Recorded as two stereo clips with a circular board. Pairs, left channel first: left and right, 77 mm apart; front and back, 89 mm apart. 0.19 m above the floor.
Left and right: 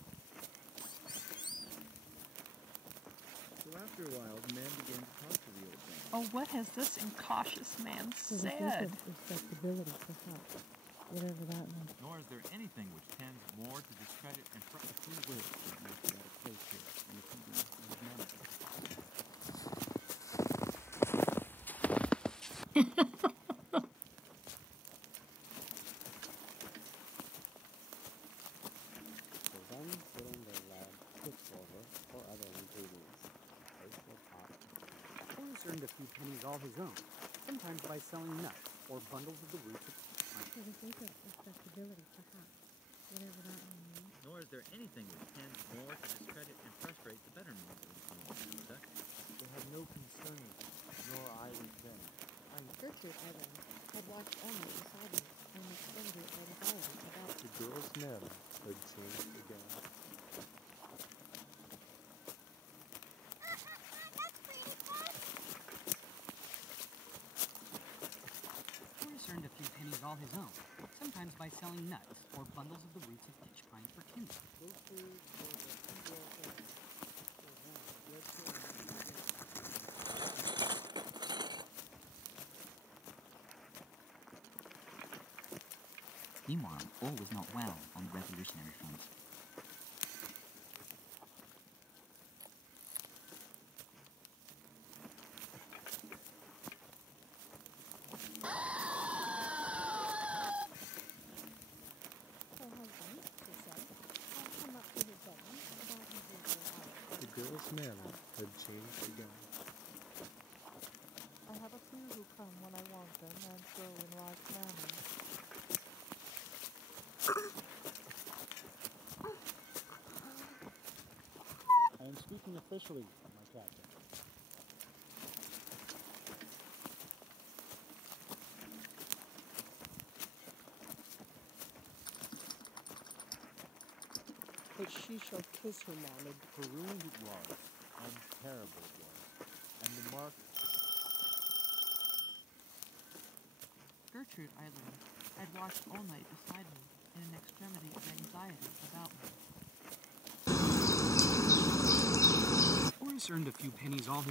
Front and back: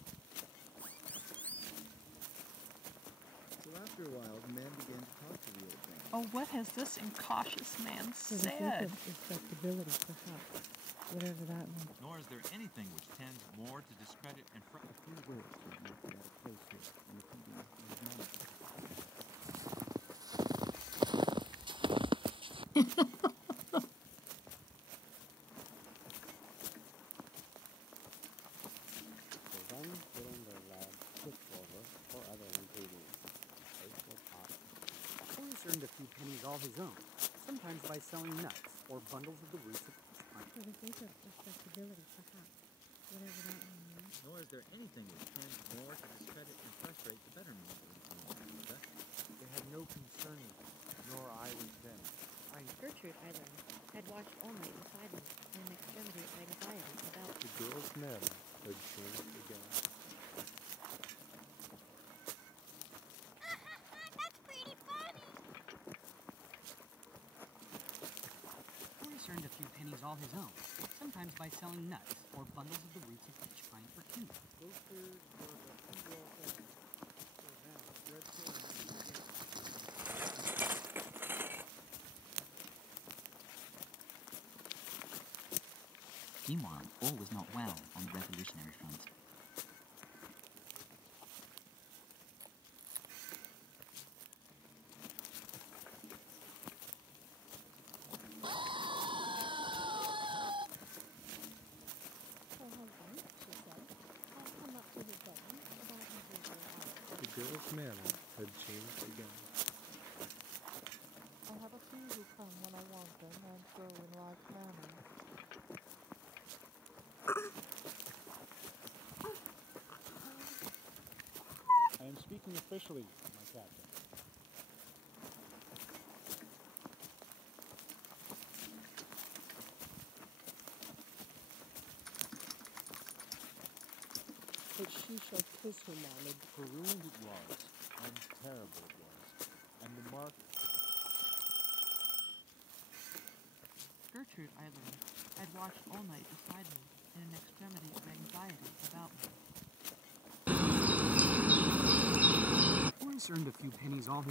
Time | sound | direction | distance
0.8 | a siren | 75° left | ?
3.6 | a man speaking | 35° right | ?
6.1 | a woman speaking | 55° right | ?
8.3 | a woman speaking | 90° left | ?
12.0 | a man speaking | 85° right | ?
14.9 | a man speaking | 15° left | ?
18.8 | footsteps | 125° left | ?
22.8 | a giggle | 20° right | ?
29.5 | a man speaking | 65° left | ?
35.4 | a man speaking | 125° right | ?
40.5 | a woman speaking | 50° left | ?
44.2 | a man speaking | 20° left | ?
49.4 | a man speaking | 100° left | ?
52.8 | a woman speaking | 110° left | ?
57.4 | a man speaking | 55° left | ?
63.4 | laughter | 95° right | ?
69.0 | a man speaking | 130° left | ?
74.6 | a man speaking | 95° left | ?
78.2 | crumpling | 150° left | ?
79.9 | dishes clattering | 115° right | ?
86.5 | a man speaking | 55° left | ?
92.4 | a camera shutter | 130° right | ?
98.4 | a scream | 165° right | ?
102.6 | a woman speaking | 145° left | ?
107.2 | a man speaking | 120° left | ?
111.5 | a woman speaking | 140° left | ?
117.3 | a baby crying | 55° left | ?
122.0 | a man speaking | 100° right | ?
132.0 | typing on a keyboard | 85° left | ?
134.8 | a woman speaking | 175° left | ?
136.6 | a man speaking | 30° right | ?
140.5 | a phone ringing | 120° left | ?
144.1 | a woman speaking | 135° left | ?
150.5 | a bird | 115° left | ?
153.0 | a man speaking | 175° right | ?